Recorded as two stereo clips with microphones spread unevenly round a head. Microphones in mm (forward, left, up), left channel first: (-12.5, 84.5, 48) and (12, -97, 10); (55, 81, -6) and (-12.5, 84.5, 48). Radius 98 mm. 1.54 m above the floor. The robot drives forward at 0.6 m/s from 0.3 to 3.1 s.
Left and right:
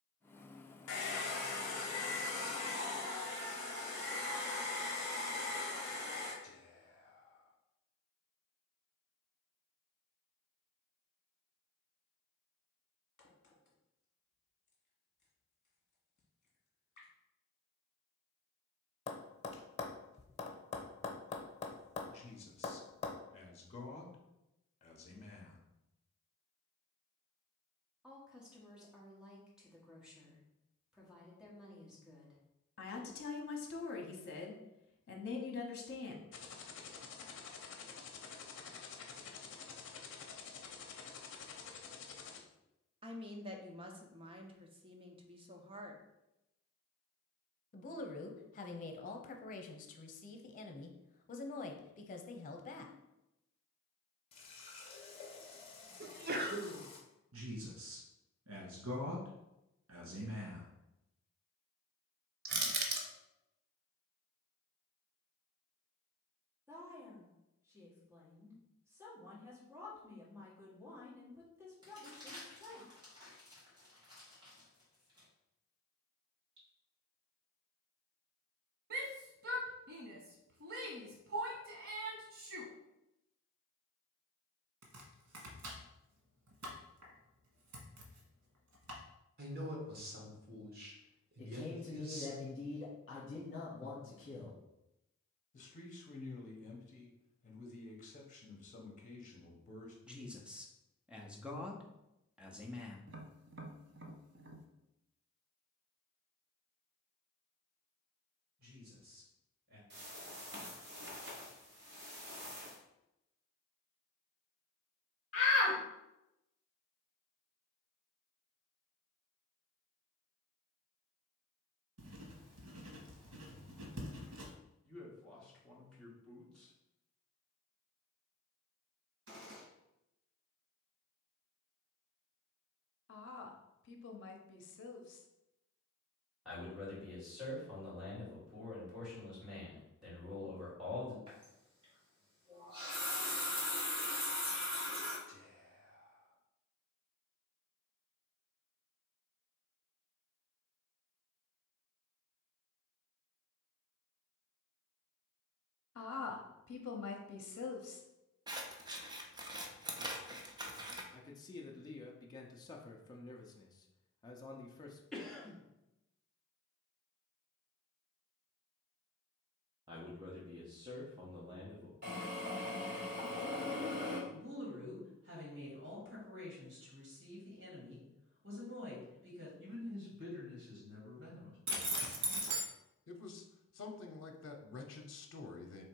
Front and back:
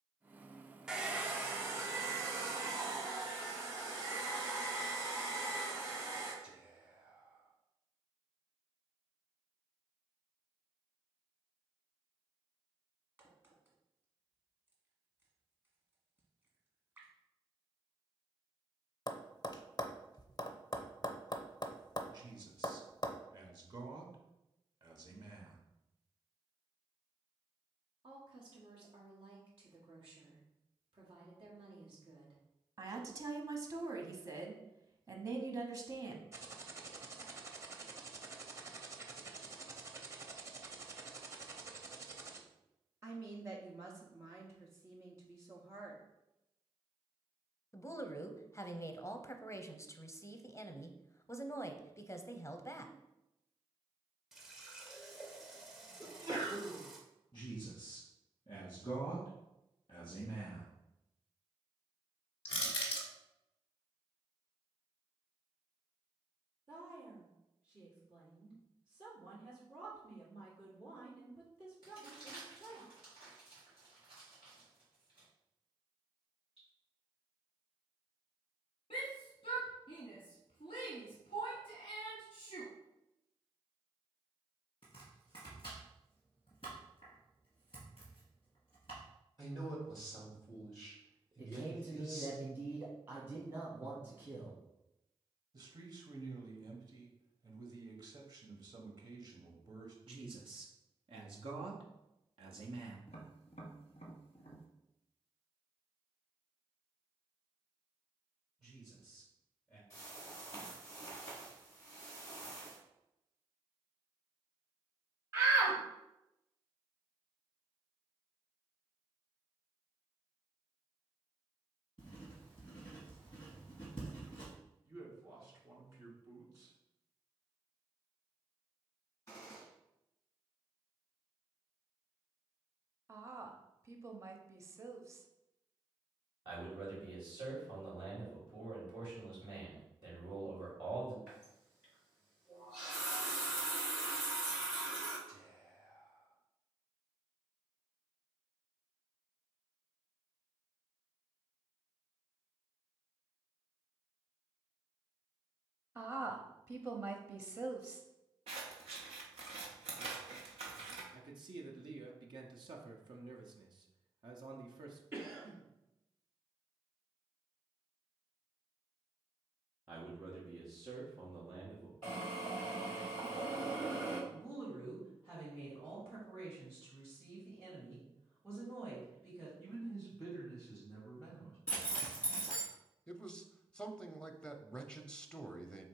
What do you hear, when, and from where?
0.9 s a hair dryer: 115° left, 0.8 m; by 6.3 s 160° left, 1.8 m
6.4 s whispering: 135° left, 0.7 m
13.2 s a crack: 145° left, 1.4 m
19.1 s tapping: 50° left, 0.6 m
22.1 s a man speaking: 155° left, 1.1 m
28.0 s a woman speaking: 170° right, 1.2 m
32.8 s a woman speaking: 135° left, 1.0 m
36.3 s typing on a keyboard: 125° left, 0.7 m
43.0 s a woman speaking: 150° right, 0.5 m
47.7 s a woman speaking: 45° left, 0.7 m
54.3 s a running tap: 140° left, 0.8 m
56.0 s a sneeze: 125° right, 0.7 m
57.3 s a man speaking: 80° right, 1.1 m
62.5 s crushing: 45° right, 0.6 m
66.7 s a woman speaking: 160° right, 1.7 m
71.8 s crumpling: 150° right, 2 m
76.6 s dripping: 115° right, 2 m
78.9 s a shout: 55° right, 0.7 m
84.8 s chopping: 80° right, 1.1 m
89.4 s a man speaking: 125° right, 1.4 m
91.4 s a man speaking: 145° left, 1.3 m
95.5 s a man speaking: 150° left, 1.2 m
100.0 s a man speaking: 165° right, 0.7 m
103.1 s tapping: 55° right, 0.7 m
108.6 s a man speaking: 125° right, 2.5 m
109.9 s a whoosh: 105° right, 1.3 m
115.3 s a shout: 150° left, 1.3 m
122.0 s writing: 80° right, 0.9 m
124.8 s a man speaking: straight behind, 1.2 m
129.3 s a gunshot: 105° right, 2 m
133.1 s a woman speaking: 125° left, 0.7 m
136.4 s a man speaking: 170° right, 2.5 m
141.3 s a running tap: 150° right, 1.5 m
145.3 s whispering: 125° right, 2.5 m
155.9 s a woman speaking: 120° left, 0.7 m
158.5 s scissors: 145° right, 0.5 m
161.1 s a man speaking: 170° left, 0.5 m
165.1 s a cough: straight behind, 0.9 m
169.9 s a man speaking: 155° right, 0.8 m
172.0 s a drill: 130° right, 2.5 m
174.3 s a woman speaking: 110° right, 2.5 m
179.6 s a man speaking: 115° right, 2.5 m
181.7 s a zipper: 75° right, 0.9 m
183.1 s a man speaking: 70° left, 0.6 m